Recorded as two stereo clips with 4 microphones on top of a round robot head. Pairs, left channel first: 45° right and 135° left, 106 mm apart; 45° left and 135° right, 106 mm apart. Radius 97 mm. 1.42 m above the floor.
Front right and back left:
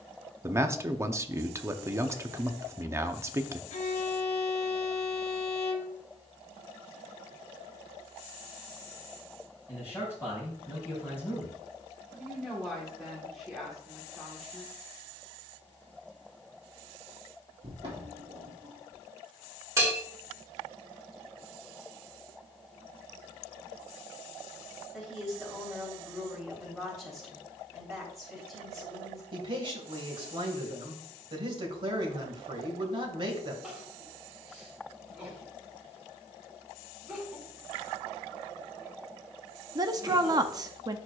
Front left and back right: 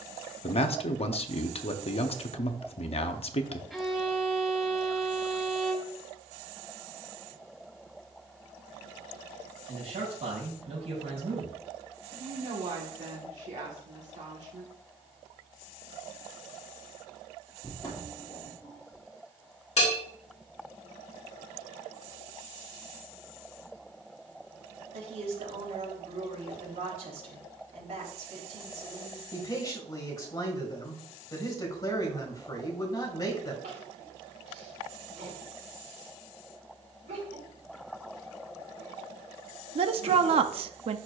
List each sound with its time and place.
0.4 s a man speaking: 70° left, 0.6 m
3.7 s a violin: 45° right, 1.1 m
9.7 s a man speaking: 115° right, 4 m
12.1 s a woman speaking: 135° right, 1.3 m
17.6 s footsteps: 105° left, 3 m; by 19.0 s 90° left, 4 m
19.8 s a bell: 75° left, 2.0 m
24.9 s a woman speaking: 135° right, 3 m
29.3 s a man speaking: 100° left, 1.9 m
33.6 s crying: 140° right, 3.5 m
39.8 s a woman speaking: 170° right, 0.6 m